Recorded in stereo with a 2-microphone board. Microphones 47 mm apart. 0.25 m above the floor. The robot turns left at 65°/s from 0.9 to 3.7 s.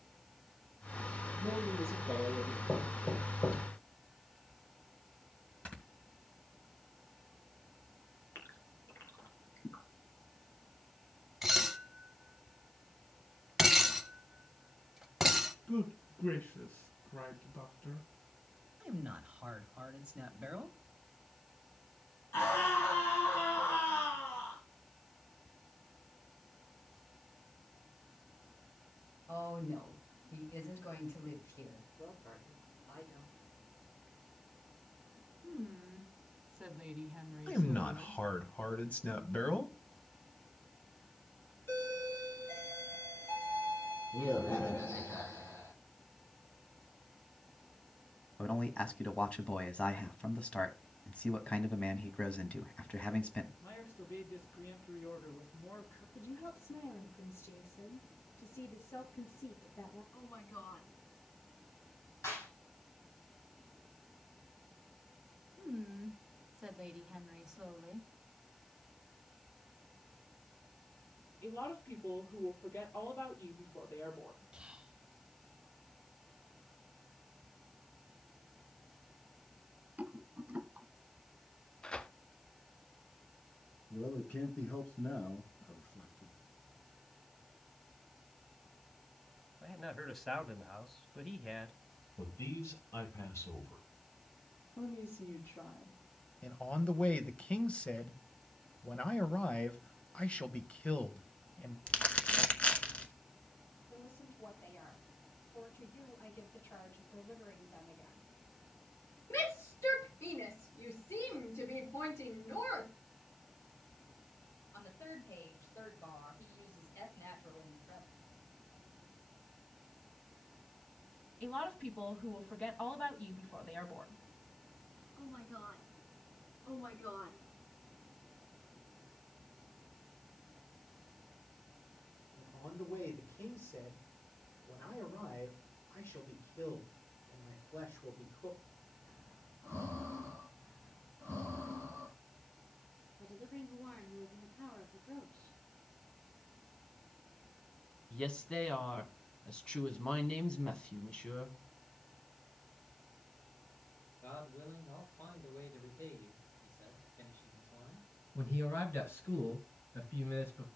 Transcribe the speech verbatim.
Molto musicale. Good gracious, cried the doctor. I am not hard-hearted, Snapbarrel. Oh no, he isn't going to live here. Well, Barty, I don't. Hmm, said Lady Henry. I am not hard-hearted, Snapbarrel. You I would only ask you to watch a boy as I have from the start and see what kind of a man he grows into after having spent. Myers obeyed this peremptory order with more courage. Could you help smiling, Prince Jason, to see the self-conceit of that one? Oh my god. Hmm, said Lady Henry slowly. A lot of people who will forget all about you before they are born. Well, it can't be helped now, I reflected. I had not heard a sound in the house, but he had. But these I pass over. Let me see you try. And on the way the king said, when I arrive, I shall be killed, and... To listen to what they are, for to you I give the charge of delivering them again. Mister Penis, you seem to be pointing north. On the third page, third bar, he uses F natural in present. A lot of people who will forget all about you before they are born. Oh my god. Oh my god. And on the way the king said, when I arrive, I shall be killed, and my flesh will be cooked. By delivering the warrant who is in the power of the ghost. Yes, they are. As true as my name's Matthew, monsieur. God willing, I'll find a way to repay you, he said, finishing his wine. When he arrived at school, a few minutes before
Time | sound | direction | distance
1.4 | a man speaking | 85° right | 4.5 m
2.7 | knocking | 15° left (ahead or behind) | 6 m
5.7 | snoring | 30° left (ahead or behind) | 1.8 m
8.3 | a gasp | 60° left (ahead or behind) | 2 m
11.4 | dishes clattering | 5° right (ahead or behind) | 0.8 m
15.7 | a man speaking | 35° left (ahead or behind) | 4 m
18.8 | a man speaking | 20° right (ahead or behind) | 1.0 m
22.3 | a scream | 60° left (ahead or behind) | 3.5 m
29.3 | a woman speaking | 75° left (ahead or behind) | 6.5 m
32.0 | a woman speaking | 45° left (ahead or behind) | 5 m
35.4 | a woman speaking | 15° right (ahead or behind) | 1.2 m
37.5 | a man speaking | 30° left (ahead or behind) | 1.2 m
41.7 | a doorbell | 50° left (ahead or behind) | 2.5 m
48.4 | a man speaking | 25° left (ahead or behind) | 1.3 m
53.6 | a man speaking | 65° left (ahead or behind) | 3.5 m
56.1 | a woman speaking | 70° left (ahead or behind) | 4.5 m
60.1 | a woman speaking | 55° left (ahead or behind) | 2.5 m
62.2 | a clap | 80° left | 8 m
65.6 | a woman speaking | 10° right (ahead or behind) | 1.6 m
71.4 | a woman speaking | 60° left (ahead or behind) | 6 m
74.5 | whispering | 20° right (ahead or behind) | 1.2 m
80.0 | a rattle | 35° right (ahead or behind) | 1.1 m
81.8 | tearing paper | 20° left (ahead or behind) | 0.6 m
83.9 | a man speaking | 40° left (ahead or behind) | 3 m
89.6 | a man speaking | 5° left (ahead or behind) | 1.2 m
92.2 | a man speaking | 80° left | 5 m
94.8 | a woman speaking | 55° left (ahead or behind) | 5 m
96.4 | a man speaking | 25° left (ahead or behind) | 1.0 m
101.9 | crumpling | 25° left (ahead or behind) | 1.0 m
103.9 | a woman speaking | 45° left (ahead or behind) | 6 m
109.3 | a shout | 75° left (ahead or behind) | 4 m
114.7 | a woman speaking | 75° left (ahead or behind) | 6.5 m
121.4 | a woman speaking | 25° left (ahead or behind) | 1.7 m
125.2 | a woman speaking | 35° left (ahead or behind) | 2 m
126.7 | a woman speaking | 75° left (ahead or behind) | 3 m
132.4 | a man speaking | 60° left (ahead or behind) | 7.5 m
139.0 | breathing | 60° left (ahead or behind) | 4.5 m
143.2 | a woman speaking | 35° left (ahead or behind) | 3 m
148.1 | a woman speaking | 20° left (ahead or behind) | 1.8 m
154.2 | a man speaking | 65° left (ahead or behind) | 6 m
158.3 | a man speaking | 60° left (ahead or behind) | 3 m